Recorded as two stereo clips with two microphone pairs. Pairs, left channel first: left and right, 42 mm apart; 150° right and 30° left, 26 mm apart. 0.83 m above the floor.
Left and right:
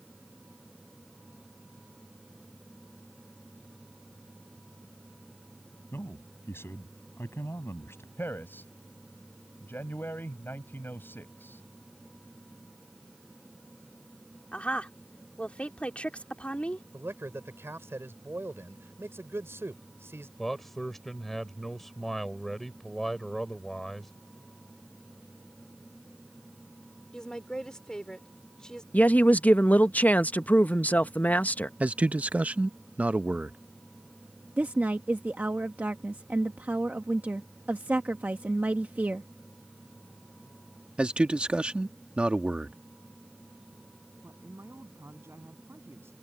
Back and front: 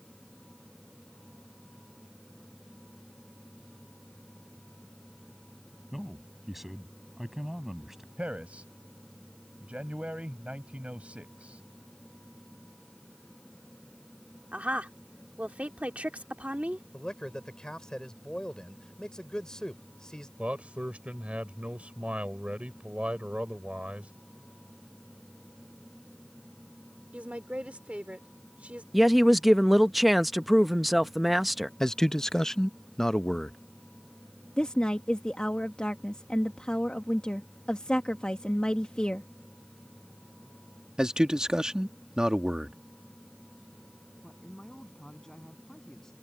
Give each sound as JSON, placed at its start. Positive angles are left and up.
{"t": 5.9, "sound": "a man speaking", "azimuth_deg": 115}
{"t": 8.2, "sound": "a man speaking", "azimuth_deg": 55}
{"t": 14.5, "sound": "a woman speaking", "azimuth_deg": 35}
{"t": 16.9, "sound": "a man speaking", "azimuth_deg": -85}
{"t": 20.4, "sound": "a man speaking", "azimuth_deg": 10}
{"t": 27.1, "sound": "a woman speaking", "azimuth_deg": 20}
{"t": 28.9, "sound": "a woman speaking", "azimuth_deg": 115}
{"t": 31.8, "sound": "a man speaking", "azimuth_deg": -100}
{"t": 34.6, "sound": "a woman speaking", "azimuth_deg": -115}
{"t": 41.0, "sound": "a man speaking", "azimuth_deg": -25}
{"t": 44.2, "sound": "a man speaking", "azimuth_deg": -80}